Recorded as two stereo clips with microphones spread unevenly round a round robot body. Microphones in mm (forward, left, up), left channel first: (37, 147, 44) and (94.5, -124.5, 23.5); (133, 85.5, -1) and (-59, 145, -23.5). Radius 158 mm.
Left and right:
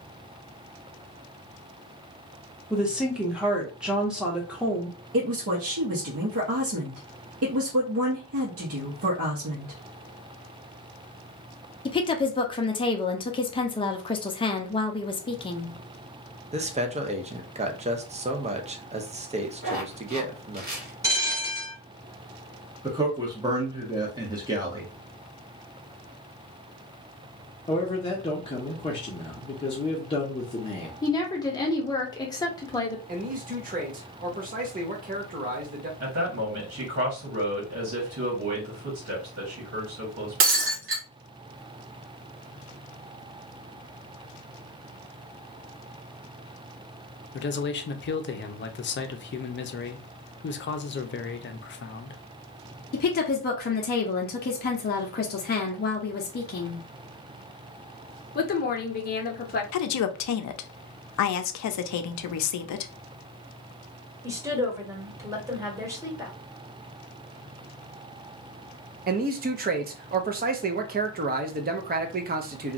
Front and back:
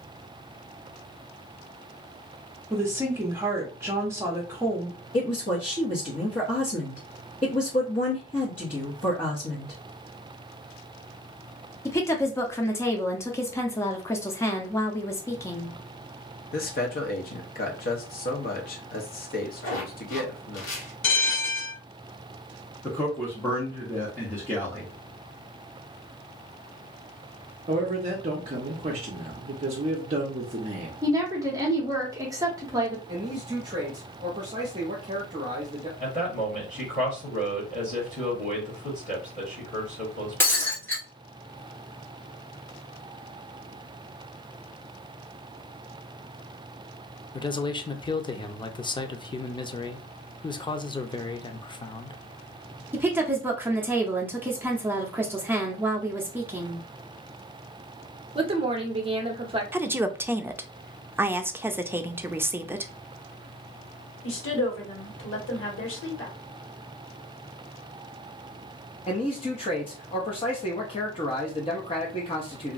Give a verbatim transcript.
With a sinking heart, John saw the comb. It was what she was doing for Osmond. It was what one had to do for Osmond. He picked up his book from the table and took his pencil out of Crystal's hand while we were speaking. This federal agent got just so much as the states chose to give. No. The cook was burned to death in his galley. However, that don't come in question now, because we have done with the name. He never did any work except to play the... And these two traits are precisely what characterized the... De- At that moment, she crossed the road as if to avoid the footsteps that she heard so close by. Her desolation appealed to him like the sight of human misery, whose causes are varied and profound. He picked up his book from the table and took his pencil out of Crystal's hand while we were speaking. With the morning began the perplexity. How did you obtain it? I asked, hesitating to receive it. You stood over them to let them have their sleep out. And these two traits are precisely what characterize the democratically constituted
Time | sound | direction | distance
2.7 | a woman speaking | 150° right | 0.7 m
5.1 | a woman speaking | 75° right | 0.9 m
11.8 | a woman speaking | 55° left | 0.5 m
16.5 | a man speaking | 30° right | 0.6 m
19.6 | a zipper | 20° right | 1.2 m
21.0 | a bell | straight ahead | 1.2 m
22.8 | a man speaking | 100° right | 0.7 m
27.7 | a man speaking | 170° left | 0.5 m
31.0 | a woman speaking | 165° left | 0.8 m
33.1 | a man speaking | 135° right | 0.7 m
36.0 | a man speaking | 80° right | 1.4 m
40.4 | breaking glass | 80° right | 0.9 m
47.3 | a man speaking | 55° left | 0.6 m
52.9 | a woman speaking | 105° left | 0.6 m
58.4 | a woman speaking | 140° left | 0.7 m
59.7 | a woman speaking | 90° left | 0.5 m
64.2 | a woman speaking | straight ahead | 1.3 m
69.1 | a man speaking | 75° right | 0.5 m